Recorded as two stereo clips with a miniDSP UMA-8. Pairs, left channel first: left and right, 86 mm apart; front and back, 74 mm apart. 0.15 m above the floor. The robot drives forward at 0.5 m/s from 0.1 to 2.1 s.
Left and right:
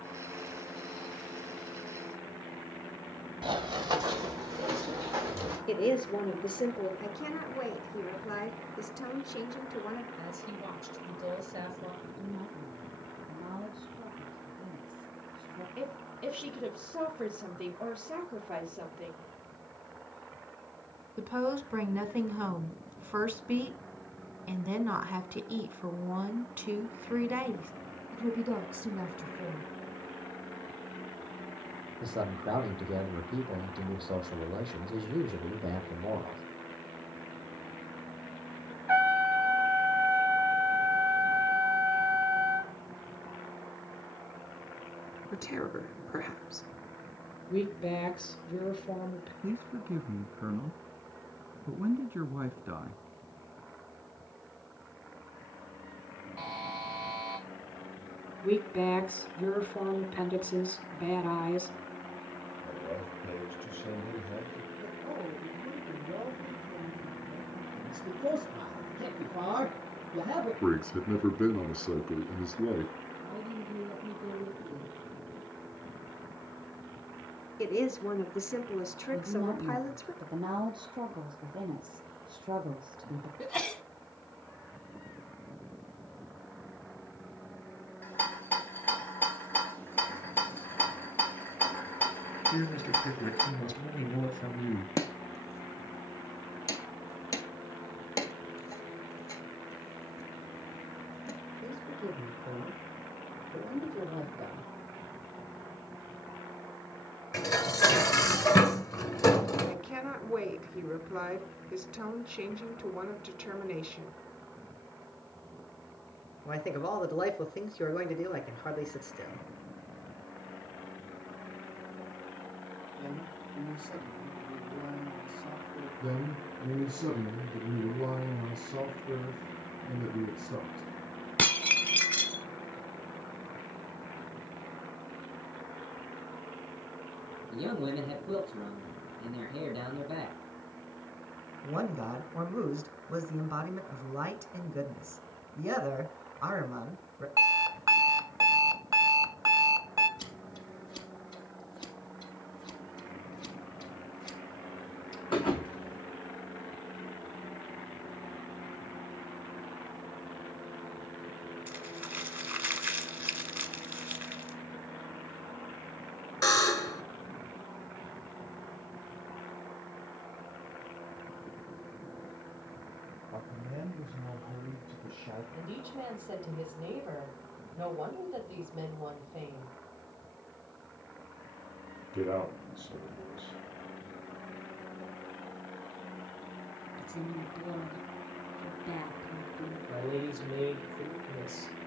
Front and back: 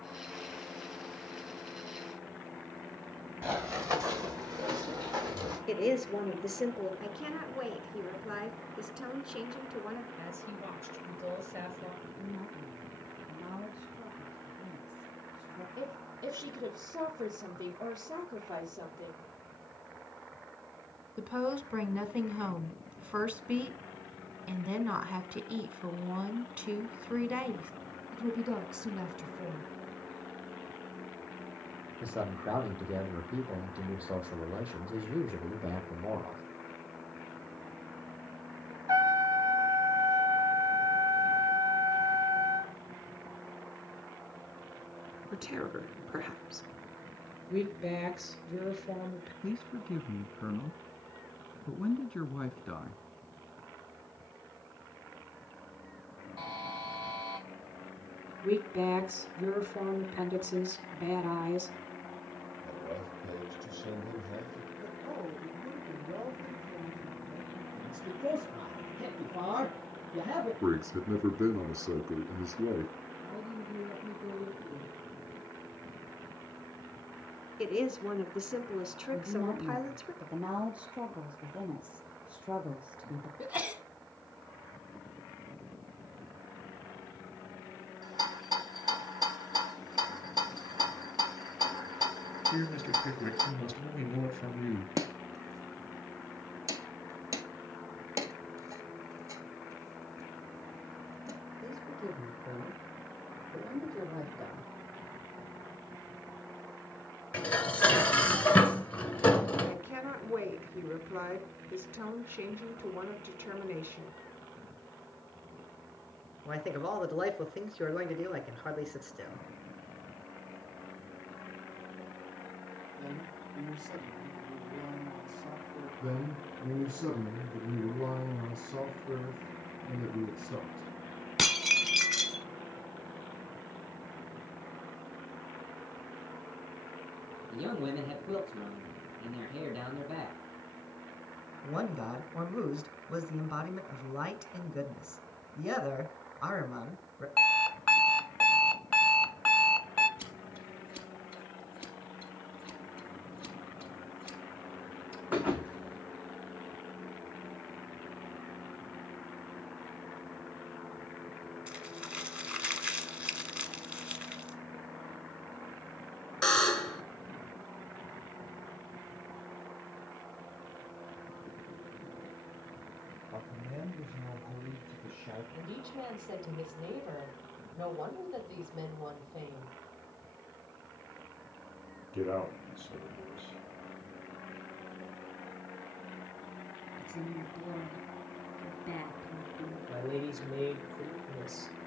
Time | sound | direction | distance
3.4 | running footsteps | 120° right | 2 m
5.7 | a woman speaking | 90° left | 2.5 m
7.0 | a woman speaking | 105° left | 1.8 m
10.2 | a woman speaking | 130° right | 2.5 m
12.0 | a woman speaking | 125° right | 7 m
15.8 | a woman speaking | 165° right | 3.5 m
21.2 | a woman speaking | 130° right | 1.2 m
28.1 | a woman speaking | 120° right | 1.2 m
32.0 | a man speaking | 115° right | 5.5 m
38.9 | a trumpet | 155° right | 1.1 m
45.3 | a woman speaking | 100° left | 1.3 m
47.5 | a woman speaking | 95° left | 2.5 m
49.4 | a man speaking | 65° right | 1.1 m
56.4 | a buzzer | 160° right | 3 m
58.4 | a woman speaking | 150° left | 1.7 m
62.6 | a man speaking | 160° left | 3.5 m
64.8 | a woman speaking | 130° right | 5.5 m
67.8 | a man speaking | 120° right | 4.5 m
70.6 | a man speaking | 165° left | 1.4 m
73.2 | a woman speaking | 115° right | 2.5 m
77.6 | a woman speaking | 110° left | 1.3 m
79.1 | a woman speaking | 110° right | 4.5 m
83.4 | a sneeze | 160° left | 1.1 m
88.0 | a rattle | 155° left | 3 m
92.5 | a man speaking | 70° left | 2.5 m
95.0 | chopping | 140° left | 1.3 m
101.6 | a man speaking | 140° right | 7 m
107.3 | dishes clattering | 65° left | 1.0 m
109.7 | a woman speaking | 155° right | 1.6 m
116.5 | a man speaking | 95° left | 1.7 m
123.0 | a man speaking | 160° right | 4 m
126.0 | a man speaking | 125° right | 4.5 m
131.4 | dishes clattering | 95° left | 0.9 m
137.5 | a man speaking | 120° right | 5 m
141.6 | a man speaking | 115° right | 1.2 m
147.4 | an alarm clock | 65° right | 0.6 m
150.2 | scissors | 120° left | 3.5 m
155.3 | a thud | 110° left | 2 m
161.7 | crumpling | 130° right | 1.2 m
166.4 | a buzzer | 75° left | 1.5 m
173.3 | a man speaking | 120° right | 6.5 m
175.5 | a woman speaking | 155° right | 5.5 m
182.1 | a man speaking | 135° right | 4.5 m
187.0 | a woman speaking | 65° left | 2.5 m
189.9 | a man speaking | 145° right | 6.5 m